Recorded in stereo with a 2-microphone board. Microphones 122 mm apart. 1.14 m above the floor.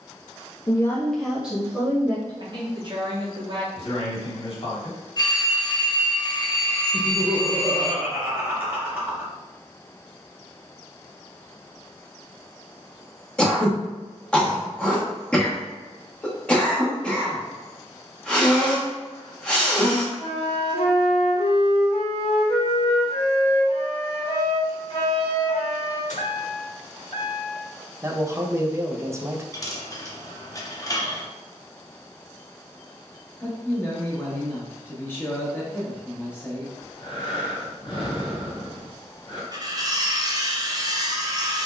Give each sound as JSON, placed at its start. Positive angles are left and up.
{"t": 0.7, "sound": "a woman speaking", "side_deg": 35, "distance_m": 0.7}
{"t": 2.4, "sound": "a woman speaking", "side_deg": -40, "distance_m": 1.1}
{"t": 3.8, "sound": "a man speaking", "side_deg": 50, "distance_m": 1.5}
{"t": 5.2, "sound": "a phone ringing", "side_deg": 35, "distance_m": 0.5}
{"t": 6.9, "sound": "laughter", "side_deg": -20, "distance_m": 1.8}
{"t": 13.4, "sound": "throat clearing", "side_deg": 10, "distance_m": 1.0}
{"t": 20.2, "sound": "a flute", "side_deg": 50, "distance_m": 1.3}
{"t": 26.1, "sound": "a chime", "side_deg": 75, "distance_m": 1.4}
{"t": 28.0, "sound": "a man speaking", "side_deg": -25, "distance_m": 0.5}
{"t": 29.5, "sound": "a dropped coin", "side_deg": 30, "distance_m": 0.6}
{"t": 33.4, "sound": "a man speaking", "side_deg": 15, "distance_m": 1.2}
{"t": 36.8, "sound": "breathing", "side_deg": 45, "distance_m": 1.4}
{"t": 39.5, "sound": "cutlery clinking", "side_deg": -30, "distance_m": 0.6}